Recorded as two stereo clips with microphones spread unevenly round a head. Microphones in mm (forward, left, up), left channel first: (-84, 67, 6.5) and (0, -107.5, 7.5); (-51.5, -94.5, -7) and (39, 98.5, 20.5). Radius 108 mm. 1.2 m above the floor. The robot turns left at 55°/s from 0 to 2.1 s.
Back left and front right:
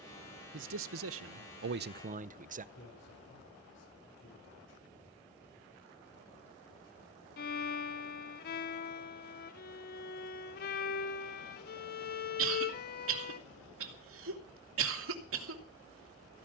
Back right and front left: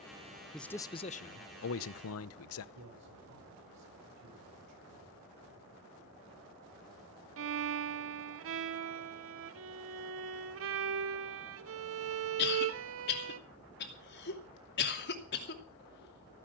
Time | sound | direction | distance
0.5 | a man speaking | 25° right | 0.7 m
2.8 | a man speaking | 75° left | 4.5 m
7.4 | a violin | 80° left | 0.9 m
12.4 | a cough | 75° right | 2.5 m